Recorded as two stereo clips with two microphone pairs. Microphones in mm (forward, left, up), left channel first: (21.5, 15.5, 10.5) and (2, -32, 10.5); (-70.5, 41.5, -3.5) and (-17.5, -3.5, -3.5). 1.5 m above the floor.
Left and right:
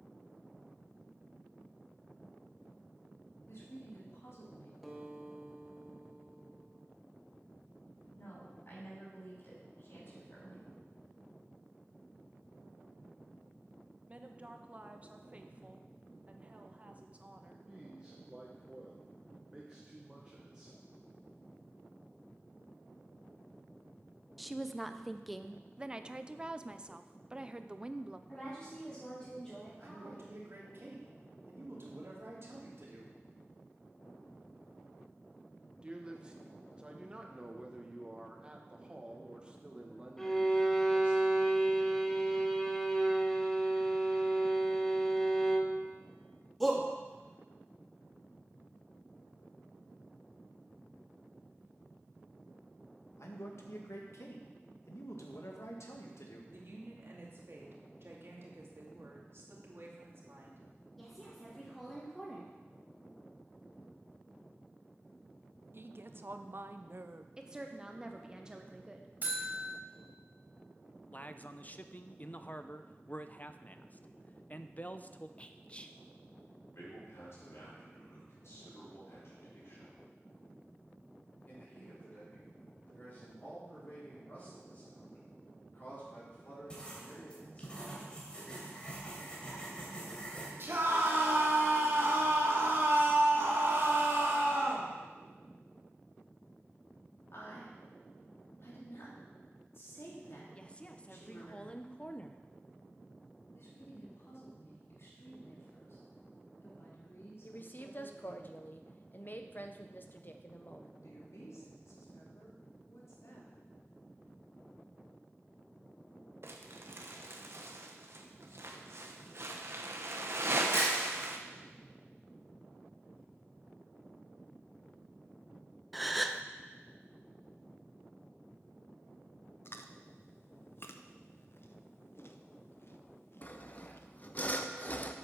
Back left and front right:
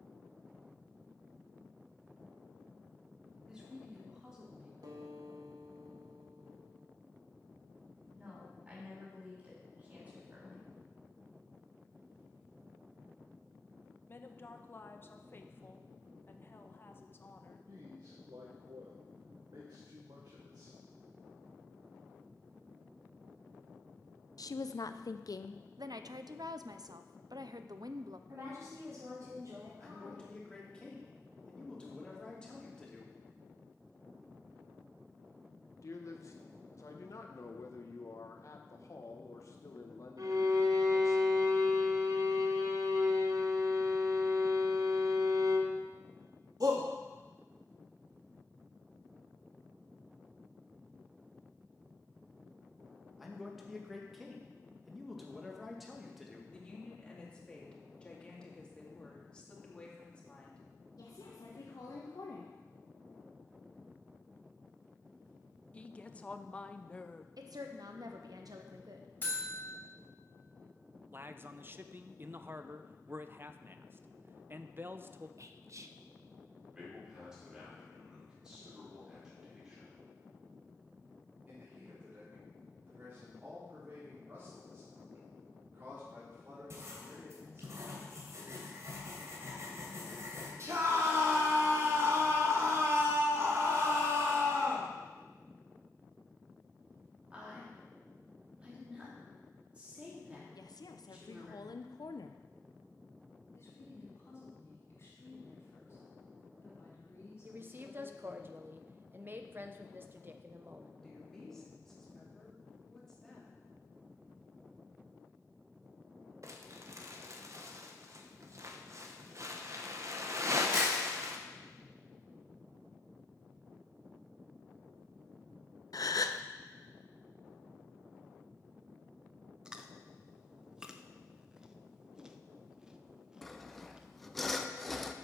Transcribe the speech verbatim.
This really puzzled me. No, I never believed it cancer firmly. Men of dark lives are faithful, and hell has its honor. Bees, like oil, makes too much of itself. She was not thinking. Then I tried to rouse myself, but I heard the wind blow. Her Majesty is going to enjoy it. I'm going to be a great king, and you will do whatever I tell you to do. Dear Livesey, I do not know whether you are at the hall or still in London. Oh! I'm going to be a great king, and you will do whatever I tell you to do. The Union and its fate, gigantic as they were, slipped away from his mind. Yes, yes, every hole and corner. He gets on my nerve. It's certain I'll never be angelically good. Flags on the shipping in the harbor were at half-mast, and bells told H. Mabel passed an afternoon of considerable agitation. In the heat of the day, there is an all-pervading rustle sound caused by the fluttering of various insects. Received us cordially and made friends with Mister Dick in a moment. New bees, Missus Pepper? What's that?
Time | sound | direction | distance
3.5 | a woman speaking | 40° left | 3 m
4.8 | a guitar | 25° right | 1.4 m
8.1 | a woman speaking | 30° left | 6 m
14.1 | a woman speaking | 170° right | 0.9 m
17.7 | a man speaking | 40° right | 1.5 m
24.4 | a woman speaking | 160° left | 0.6 m
25.8 | a woman speaking | 40° right | 0.6 m
28.3 | a woman speaking | 5° right | 3 m
29.8 | a man speaking | 145° right | 3 m
35.8 | a man speaking | straight behind | 1.4 m
40.2 | a violin | 15° right | 1.0 m
46.6 | a shout | 20° right | 2.5 m
53.2 | a man speaking | 50° left | 1.8 m
56.5 | a woman speaking | 145° right | 2.5 m
61.0 | a woman speaking | 155° left | 1.6 m
65.7 | a woman speaking | 150° right | 0.7 m
67.4 | a woman speaking | 40° right | 0.9 m
69.2 | a buzzer | 160° right | 3 m
71.1 | a man speaking | 15° left | 0.6 m
75.4 | whispering | straight ahead | 0.8 m
76.7 | a man speaking | 40° left | 5 m
81.5 | a man speaking | 20° left | 3.5 m
86.7 | writing | straight ahead | 2.5 m
90.6 | a scream | 80° right | 2.5 m
97.3 | a woman speaking | 30° left | 3.5 m
100.5 | a woman speaking | 135° left | 0.8 m
103.5 | a woman speaking | 95° left | 3.5 m
107.4 | a woman speaking | 20° left | 0.9 m
111.0 | a woman speaking | 55° left | 3 m
116.4 | crumpling | 85° right | 1.0 m
120.7 | chewing | 35° left | 6 m
125.9 | a gasp | 160° left | 0.5 m
129.7 | chewing | 40° left | 0.6 m
133.4 | sawing | 60° left | 0.7 m